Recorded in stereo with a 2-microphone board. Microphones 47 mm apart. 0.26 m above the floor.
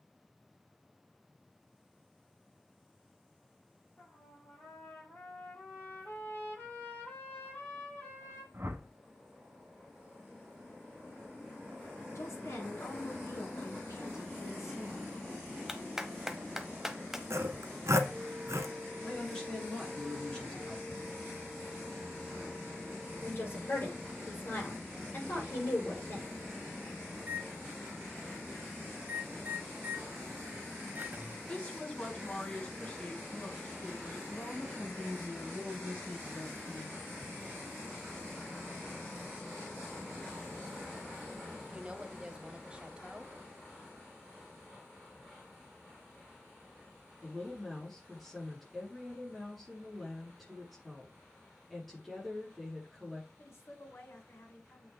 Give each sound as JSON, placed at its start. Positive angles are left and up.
{"t": 4.0, "sound": "a trumpet", "side_deg": 35, "distance_m": 5.5}
{"t": 8.5, "sound": "a whoosh", "side_deg": -60, "distance_m": 1.4}
{"t": 12.2, "sound": "a woman speaking", "side_deg": 65, "distance_m": 2.5}
{"t": 15.7, "sound": "a clap", "side_deg": -10, "distance_m": 0.9}
{"t": 17.3, "sound": "sawing", "side_deg": -70, "distance_m": 1.1}
{"t": 19.0, "sound": "a man speaking", "side_deg": 20, "distance_m": 5.0}
{"t": 20.9, "sound": "ticking", "side_deg": 30, "distance_m": 1.8}
{"t": 23.2, "sound": "a woman speaking", "side_deg": 50, "distance_m": 6.0}
{"t": 27.1, "sound": "a microwave", "side_deg": -35, "distance_m": 0.8}
{"t": 31.5, "sound": "a woman speaking", "side_deg": 25, "distance_m": 2.5}
{"t": 34.3, "sound": "a woman speaking", "side_deg": 40, "distance_m": 1.8}
{"t": 37.2, "sound": "ticking", "side_deg": -50, "distance_m": 0.8}
{"t": 41.7, "sound": "a woman speaking", "side_deg": -20, "distance_m": 0.9}
{"t": 47.2, "sound": "a woman speaking", "side_deg": 5, "distance_m": 5.0}
{"t": 53.4, "sound": "a woman speaking", "side_deg": 60, "distance_m": 2.5}